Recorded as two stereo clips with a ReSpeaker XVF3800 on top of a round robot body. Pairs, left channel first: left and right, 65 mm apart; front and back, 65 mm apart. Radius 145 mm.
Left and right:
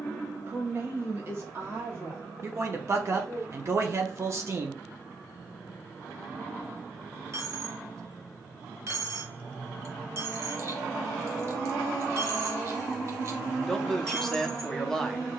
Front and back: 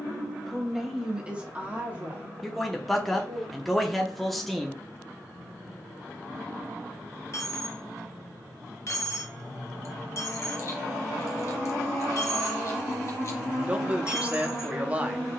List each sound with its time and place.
0.5 s a woman speaking: 80° right, 1.3 m; by 3.4 s 145° right, 2.5 m
2.4 s a man speaking: 85° right, 0.9 m
7.3 s a dropped coin: 45° right, 1.0 m
13.7 s a man speaking: 160° left, 0.7 m